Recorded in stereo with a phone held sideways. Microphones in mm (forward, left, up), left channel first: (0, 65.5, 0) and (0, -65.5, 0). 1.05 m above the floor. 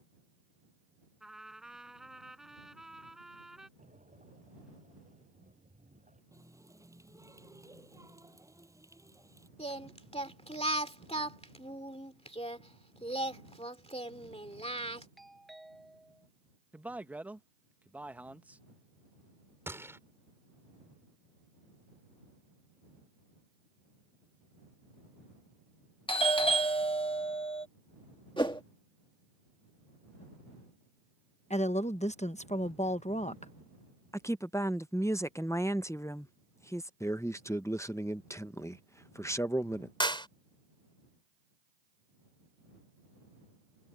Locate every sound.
1.2 s a trumpet: 5° right (ahead or behind)
3.8 s breathing: 70° right (ahead or behind)
6.3 s a running tap: 25° right (ahead or behind)
9.6 s singing: 50° left (ahead or behind)
15.2 s a doorbell: centre (ahead or behind)
16.7 s a man speaking: 10° right (ahead or behind)
19.7 s a gunshot: 20° right (ahead or behind)
26.1 s a doorbell: 40° left (ahead or behind)
28.4 s a whoosh: 40° left (ahead or behind)
31.5 s a woman speaking: 60° left (ahead or behind)
34.1 s a woman speaking: 20° left (ahead or behind)
37.0 s a man speaking: 20° left (ahead or behind)
40.0 s a clap: 35° left (ahead or behind)